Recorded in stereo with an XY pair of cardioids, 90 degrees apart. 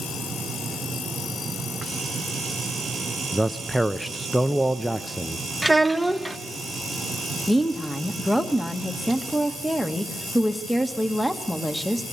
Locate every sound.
3.3 s a man speaking: 5° right, 0.7 m
5.6 s a child speaking: 10° right, 1.4 m
7.5 s a woman speaking: 5° left, 1.6 m